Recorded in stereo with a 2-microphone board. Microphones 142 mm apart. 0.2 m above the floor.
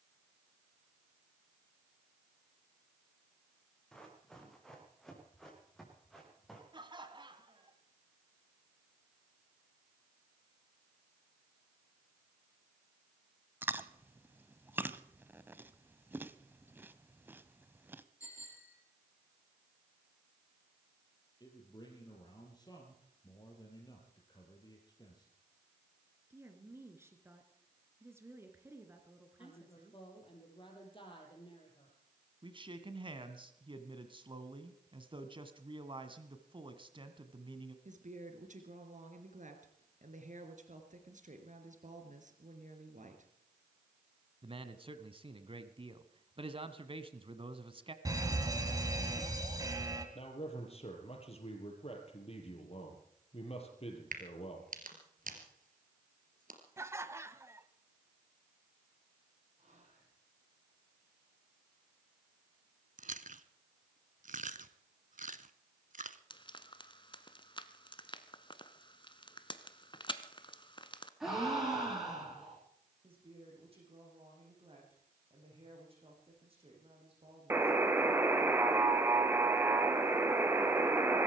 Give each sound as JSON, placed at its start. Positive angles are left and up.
{"t": 3.9, "sound": "running footsteps", "side_deg": 5, "distance_m": 5.5}
{"t": 6.7, "sound": "laughter", "side_deg": -30, "distance_m": 2.0}
{"t": 13.6, "sound": "chewing", "side_deg": -15, "distance_m": 0.7}
{"t": 18.2, "sound": "a bicycle bell", "side_deg": 65, "distance_m": 6.5}
{"t": 21.4, "sound": "a man speaking", "side_deg": 30, "distance_m": 4.0}
{"t": 26.3, "sound": "a woman speaking", "side_deg": -20, "distance_m": 3.0}
{"t": 29.4, "sound": "a woman speaking", "side_deg": 35, "distance_m": 6.0}
{"t": 32.4, "sound": "a man speaking", "side_deg": -35, "distance_m": 1.6}
{"t": 37.9, "sound": "a woman speaking", "side_deg": -60, "distance_m": 3.0}
{"t": 44.4, "sound": "a man speaking", "side_deg": -40, "distance_m": 1.4}
{"t": 48.0, "sound": "a fire alarm", "side_deg": -25, "distance_m": 2.0}
{"t": 50.1, "sound": "a man speaking", "side_deg": 45, "distance_m": 4.5}
{"t": 54.1, "sound": "a crack", "side_deg": -70, "distance_m": 3.5}
{"t": 56.8, "sound": "laughter", "side_deg": -20, "distance_m": 1.0}
{"t": 59.6, "sound": "whispering", "side_deg": -55, "distance_m": 7.5}
{"t": 63.0, "sound": "chewing", "side_deg": -65, "distance_m": 0.9}
{"t": 66.3, "sound": "frying", "side_deg": 35, "distance_m": 1.0}
{"t": 71.2, "sound": "a gasp", "side_deg": 0, "distance_m": 9.0}
{"t": 73.0, "sound": "a woman speaking", "side_deg": -40, "distance_m": 8.5}
{"t": 77.5, "sound": "a buzzer", "side_deg": -15, "distance_m": 1.3}